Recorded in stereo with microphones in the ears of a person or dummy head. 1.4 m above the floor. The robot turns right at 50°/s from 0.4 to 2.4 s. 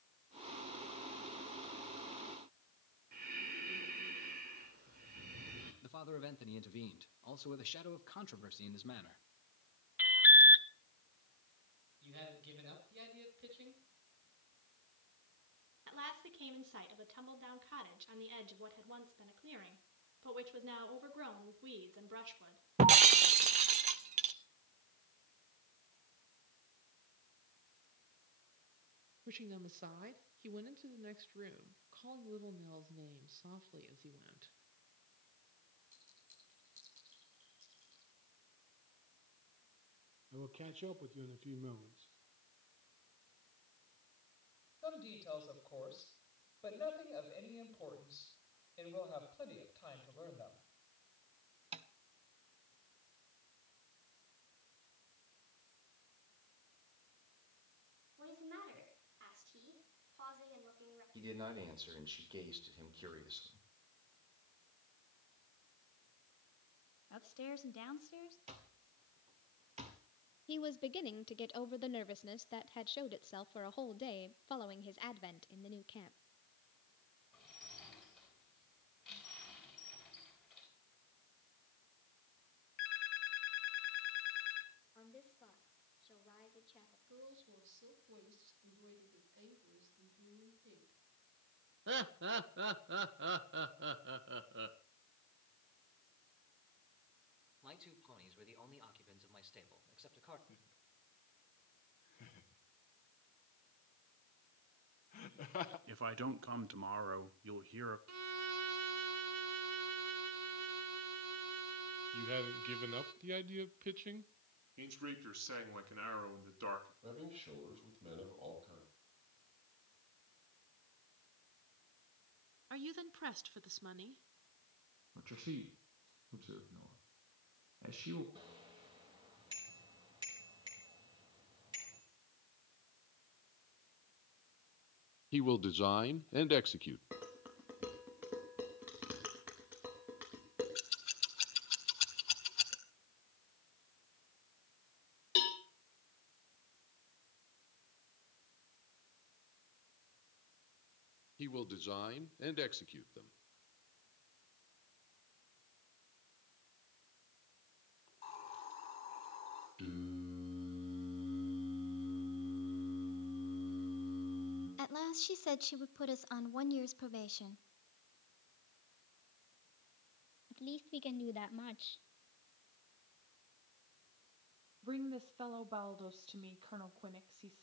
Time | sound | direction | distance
3.1 | breathing | 45° right (ahead or behind) | 1.8 m
5.8 | a man speaking | 70° left (ahead or behind) | 1.2 m
10.0 | an alarm | 10° right (ahead or behind) | 0.8 m
12.0 | a man speaking | 55° right (ahead or behind) | 9.5 m
15.9 | a woman speaking | 60° right (ahead or behind) | 3.5 m
22.8 | breaking glass | 35° right (ahead or behind) | 0.6 m
29.3 | a woman speaking | 40° right (ahead or behind) | 1.5 m
35.9 | a clink | 40° right (ahead or behind) | 7.5 m
40.3 | a man speaking | 35° right (ahead or behind) | 1.0 m
44.8 | a woman speaking | 10° left (ahead or behind) | 5.5 m
51.7 | tapping | 30° right (ahead or behind) | 0.9 m
58.2 | a woman speaking | 60° right (ahead or behind) | 5.5 m
61.1 | a man speaking | 25° right (ahead or behind) | 4 m
67.1 | a woman speaking | 75° left (ahead or behind) | 2 m
68.5 | an alarm clock | 35° right (ahead or behind) | 2 m
70.5 | a woman speaking | 25° left (ahead or behind) | 0.6 m
77.3 | dishes clattering | centre (ahead or behind) | 8 m
82.8 | a phone ringing | 65° left (ahead or behind) | 2 m
85.0 | a woman speaking | centre (ahead or behind) | 5 m
87.1 | a woman speaking | 60° right (ahead or behind) | 5.5 m
91.9 | laughter | 55° right (ahead or behind) | 1.5 m
97.6 | a man speaking | 5° right (ahead or behind) | 4 m
100.5 | laughter | 40° left (ahead or behind) | 2.5 m
105.9 | a man speaking | 60° right (ahead or behind) | 0.8 m
108.1 | a violin | 75° right (ahead or behind) | 1.5 m
112.1 | a man speaking | 40° right (ahead or behind) | 1.0 m
114.8 | a man speaking | 85° right | 3.5 m
117.0 | a man speaking | 30° right (ahead or behind) | 9.5 m
122.7 | a woman speaking | 60° right (ahead or behind) | 0.6 m
125.2 | a man speaking | 85° right | 2.5 m
128.3 | a bicycle bell | 25° right (ahead or behind) | 5 m
135.3 | a man speaking | 35° left (ahead or behind) | 0.5 m
137.1 | dishes clattering | 10° right (ahead or behind) | 4.5 m
140.8 | scissors | 35° left (ahead or behind) | 1.9 m
145.3 | a cowbell | 45° left (ahead or behind) | 1.7 m
151.4 | a man speaking | 45° left (ahead or behind) | 1.3 m
158.1 | a hiss | 35° left (ahead or behind) | 7 m
159.8 | singing | 30° right (ahead or behind) | 9 m
164.8 | a woman speaking | 80° left | 1.2 m
170.5 | a woman speaking | 40° left (ahead or behind) | 1.1 m
174.8 | a woman speaking | 30° right (ahead or behind) | 1.3 m